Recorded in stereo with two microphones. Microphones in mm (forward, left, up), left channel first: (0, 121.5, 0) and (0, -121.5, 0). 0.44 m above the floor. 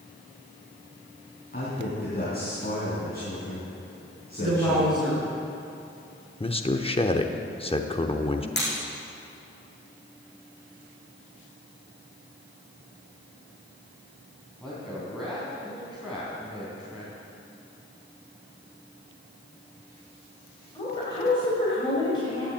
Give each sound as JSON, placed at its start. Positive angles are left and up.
{"t": 1.5, "sound": "a man speaking", "side_deg": 40, "distance_m": 3.5}
{"t": 4.4, "sound": "a woman speaking", "side_deg": -75, "distance_m": 4.5}
{"t": 6.4, "sound": "a man speaking", "side_deg": 25, "distance_m": 0.7}
{"t": 8.6, "sound": "breaking glass", "side_deg": 45, "distance_m": 5.0}
{"t": 14.6, "sound": "a man speaking", "side_deg": 0, "distance_m": 3.0}
{"t": 20.8, "sound": "a woman speaking", "side_deg": 20, "distance_m": 2.5}